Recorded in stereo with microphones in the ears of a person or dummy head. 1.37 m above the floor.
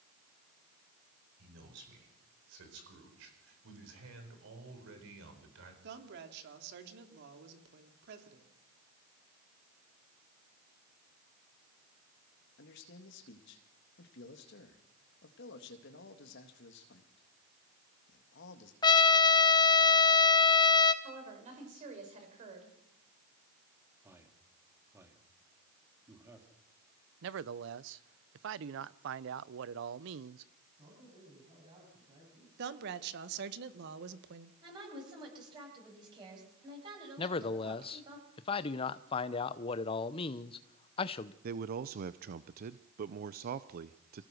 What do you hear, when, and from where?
1.4 s a man speaking: 65° right (ahead or behind), 6 m; by 5.7 s 85° right, 5.5 m
5.8 s a woman speaking: 65° right (ahead or behind), 3 m
12.6 s a man speaking: 65° left (ahead or behind), 2 m
18.8 s a trumpet: 25° left (ahead or behind), 0.7 m
21.0 s a woman speaking: 40° right (ahead or behind), 6 m
24.0 s a man speaking: 15° right (ahead or behind), 3 m
27.2 s a man speaking: 65° right (ahead or behind), 0.7 m
30.8 s a man speaking: 30° right (ahead or behind), 8 m
32.6 s a woman speaking: 65° right (ahead or behind), 1.7 m
34.6 s a woman speaking: 30° right (ahead or behind), 9.5 m
37.2 s a man speaking: 35° left (ahead or behind), 0.8 m
41.4 s a man speaking: 50° right (ahead or behind), 0.6 m